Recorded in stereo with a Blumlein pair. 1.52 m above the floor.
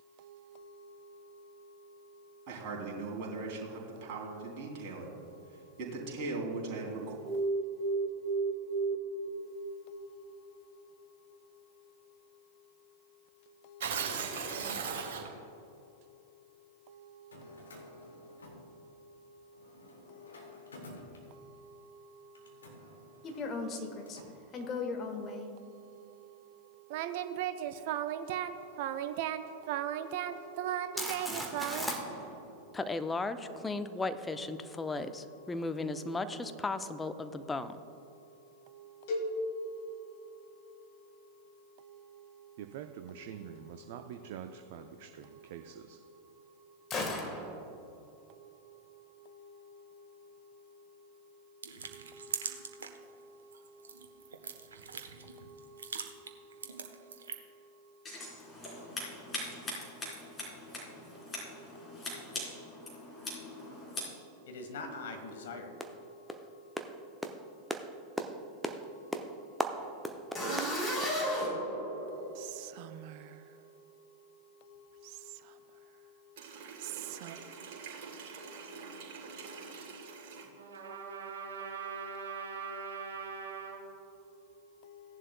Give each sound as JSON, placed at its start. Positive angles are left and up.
{"t": 2.5, "sound": "a man speaking", "azimuth_deg": -40, "distance_m": 3.5}
{"t": 7.3, "sound": "an alarm", "azimuth_deg": -10, "distance_m": 1.0}
{"t": 13.8, "sound": "tearing paper", "azimuth_deg": -55, "distance_m": 2.5}
{"t": 17.3, "sound": "a drawer", "azimuth_deg": 70, "distance_m": 2.0}
{"t": 23.2, "sound": "a woman speaking", "azimuth_deg": 30, "distance_m": 1.7}
{"t": 26.9, "sound": "singing", "azimuth_deg": -50, "distance_m": 0.5}
{"t": 31.0, "sound": "crumpling", "azimuth_deg": 5, "distance_m": 1.5}
{"t": 32.7, "sound": "a woman speaking", "azimuth_deg": 15, "distance_m": 0.6}
{"t": 39.1, "sound": "a cowbell", "azimuth_deg": 50, "distance_m": 2.5}
{"t": 42.6, "sound": "a man speaking", "azimuth_deg": -50, "distance_m": 0.6}
{"t": 46.9, "sound": "a gunshot", "azimuth_deg": 25, "distance_m": 1.4}
{"t": 51.6, "sound": "crushing", "azimuth_deg": -70, "distance_m": 1.0}
{"t": 58.0, "sound": "scissors", "azimuth_deg": 20, "distance_m": 4.0}
{"t": 64.5, "sound": "a man speaking", "azimuth_deg": 60, "distance_m": 1.7}
{"t": 65.8, "sound": "a clap", "azimuth_deg": 0, "distance_m": 0.8}
{"t": 70.3, "sound": "a zipper", "azimuth_deg": 15, "distance_m": 4.0}
{"t": 72.3, "sound": "whispering", "azimuth_deg": -45, "distance_m": 0.5}
{"t": 76.4, "sound": "a running tap", "azimuth_deg": -50, "distance_m": 2.5}
{"t": 80.5, "sound": "a trumpet", "azimuth_deg": -70, "distance_m": 3.0}